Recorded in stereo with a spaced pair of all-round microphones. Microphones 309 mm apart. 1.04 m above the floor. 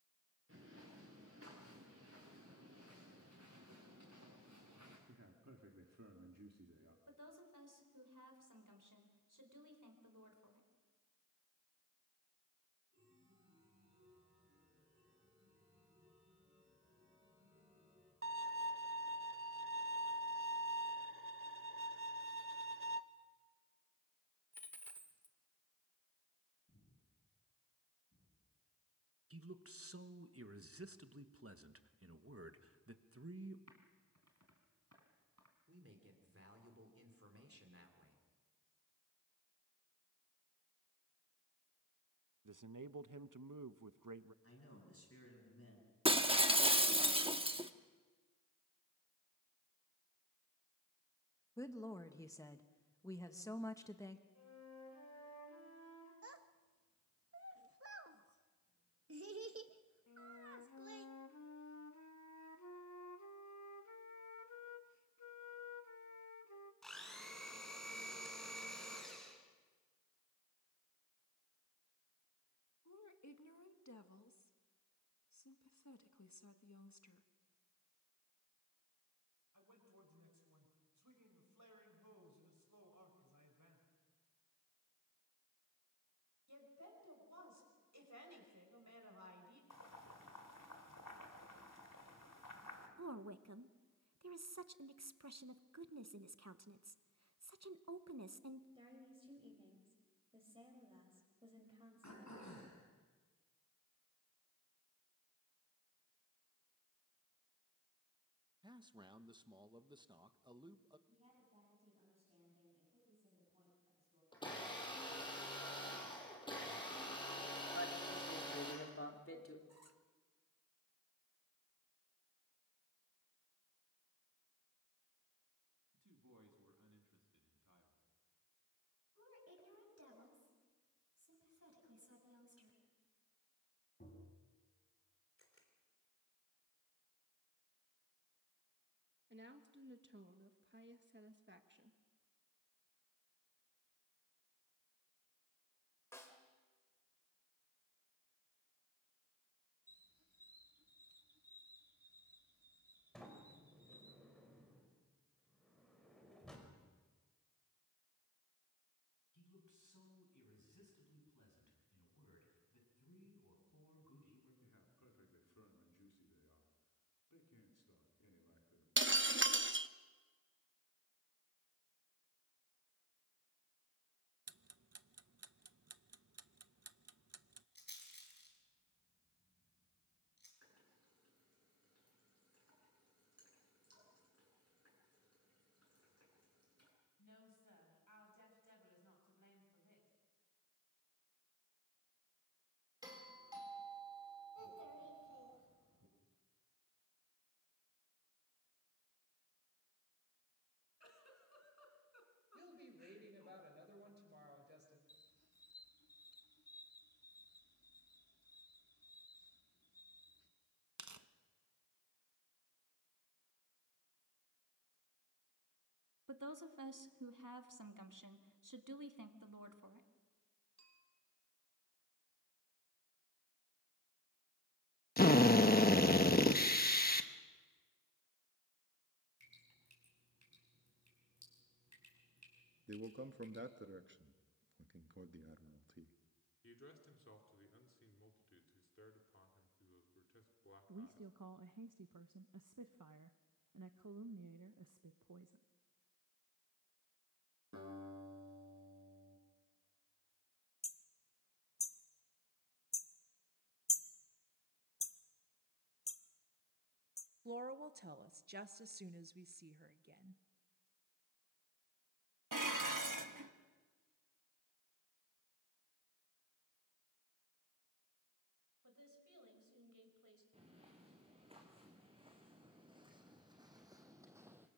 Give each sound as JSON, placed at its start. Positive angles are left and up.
{"t": 0.5, "sound": "footsteps", "side_deg": -40, "distance_m": 9.0}
{"t": 5.1, "sound": "a man speaking", "side_deg": -55, "distance_m": 1.8}
{"t": 7.1, "sound": "a woman speaking", "side_deg": -80, "distance_m": 4.0}
{"t": 12.9, "sound": "a chime", "side_deg": -40, "distance_m": 8.5}
{"t": 18.2, "sound": "a violin", "side_deg": -45, "distance_m": 0.7}
{"t": 24.5, "sound": "a dropped coin", "side_deg": 5, "distance_m": 1.3}
{"t": 26.7, "sound": "breathing", "side_deg": 40, "distance_m": 4.5}
{"t": 29.3, "sound": "a man speaking", "side_deg": -45, "distance_m": 1.2}
{"t": 33.7, "sound": "typing on a keyboard", "side_deg": -60, "distance_m": 3.0}
{"t": 35.7, "sound": "a man speaking", "side_deg": -45, "distance_m": 3.0}
{"t": 42.5, "sound": "a man speaking", "side_deg": -80, "distance_m": 0.7}
{"t": 44.4, "sound": "a man speaking", "side_deg": 50, "distance_m": 6.5}
{"t": 46.0, "sound": "breaking glass", "side_deg": -15, "distance_m": 0.9}
{"t": 51.6, "sound": "a woman speaking", "side_deg": 10, "distance_m": 1.2}
{"t": 54.4, "sound": "a flute", "side_deg": 60, "distance_m": 5.0}
{"t": 56.2, "sound": "a child speaking", "side_deg": -50, "distance_m": 0.8}
{"t": 60.1, "sound": "a flute", "side_deg": 65, "distance_m": 0.9}
{"t": 66.8, "sound": "a blender", "side_deg": 0, "distance_m": 4.5}
{"t": 72.8, "sound": "a woman speaking", "side_deg": 60, "distance_m": 1.4}
{"t": 79.5, "sound": "a man speaking", "side_deg": -80, "distance_m": 6.0}
{"t": 86.5, "sound": "a woman speaking", "side_deg": -70, "distance_m": 6.0}
{"t": 89.7, "sound": "boiling", "side_deg": 90, "distance_m": 3.0}
{"t": 93.0, "sound": "a woman speaking", "side_deg": -55, "distance_m": 1.0}
{"t": 98.8, "sound": "a woman speaking", "side_deg": -15, "distance_m": 5.0}
{"t": 102.0, "sound": "throat clearing", "side_deg": 65, "distance_m": 6.0}
{"t": 108.6, "sound": "a man speaking", "side_deg": -15, "distance_m": 1.0}
{"t": 111.1, "sound": "a woman speaking", "side_deg": -20, "distance_m": 7.5}
{"t": 114.3, "sound": "a blender", "side_deg": 15, "distance_m": 5.0}
{"t": 117.7, "sound": "a man speaking", "side_deg": 45, "distance_m": 3.0}
{"t": 119.7, "sound": "a squeak", "side_deg": -55, "distance_m": 1.2}
{"t": 125.9, "sound": "a man speaking", "side_deg": -70, "distance_m": 2.5}
{"t": 129.2, "sound": "a woman speaking", "side_deg": -50, "distance_m": 6.5}
{"t": 134.0, "sound": "tapping", "side_deg": 30, "distance_m": 6.0}
{"t": 135.4, "sound": "a camera shutter", "side_deg": 45, "distance_m": 3.5}
{"t": 139.3, "sound": "a woman speaking", "side_deg": -35, "distance_m": 1.5}
{"t": 146.1, "sound": "a snare drum", "side_deg": 10, "distance_m": 3.0}
{"t": 149.9, "sound": "a squeak", "side_deg": -45, "distance_m": 1.9}
{"t": 153.1, "sound": "a sliding door", "side_deg": 0, "distance_m": 5.5}
{"t": 159.3, "sound": "a man speaking", "side_deg": 70, "distance_m": 7.5}
{"t": 164.6, "sound": "a man speaking", "side_deg": 80, "distance_m": 3.0}
{"t": 169.0, "sound": "breaking glass", "side_deg": -40, "distance_m": 0.7}
{"t": 174.5, "sound": "ticking", "side_deg": -55, "distance_m": 0.5}
{"t": 177.8, "sound": "a rattle", "side_deg": 35, "distance_m": 5.0}
{"t": 180.6, "sound": "a running tap", "side_deg": -50, "distance_m": 8.0}
{"t": 187.2, "sound": "a woman speaking", "side_deg": 80, "distance_m": 7.0}
{"t": 193.0, "sound": "a doorbell", "side_deg": -10, "distance_m": 4.5}
{"t": 194.6, "sound": "a child speaking", "side_deg": -75, "distance_m": 4.5}
{"t": 201.0, "sound": "a giggle", "side_deg": 60, "distance_m": 3.5}
{"t": 202.5, "sound": "a woman speaking", "side_deg": -35, "distance_m": 5.5}
{"t": 205.1, "sound": "a squeak", "side_deg": 50, "distance_m": 1.7}
{"t": 211.0, "sound": "tearing paper", "side_deg": -70, "distance_m": 0.8}
{"t": 216.3, "sound": "a woman speaking", "side_deg": -80, "distance_m": 1.6}
{"t": 220.8, "sound": "a bell", "side_deg": 20, "distance_m": 3.5}
{"t": 225.2, "sound": "a drill", "side_deg": 30, "distance_m": 1.0}
{"t": 229.4, "sound": "dripping", "side_deg": -60, "distance_m": 5.5}
{"t": 232.9, "sound": "a man speaking", "side_deg": -35, "distance_m": 1.0}
{"t": 236.6, "sound": "a man speaking", "side_deg": 45, "distance_m": 3.0}
{"t": 240.9, "sound": "a woman speaking", "side_deg": -75, "distance_m": 0.6}
{"t": 247.7, "sound": "a guitar", "side_deg": -65, "distance_m": 4.5}
{"t": 250.8, "sound": "hammering", "side_deg": 20, "distance_m": 0.6}
{"t": 257.4, "sound": "a woman speaking", "side_deg": -30, "distance_m": 0.7}
{"t": 262.5, "sound": "dishes clattering", "side_deg": -85, "distance_m": 1.1}
{"t": 268.8, "sound": "a woman speaking", "side_deg": -90, "distance_m": 4.5}
{"t": 270.5, "sound": "footsteps", "side_deg": -20, "distance_m": 5.0}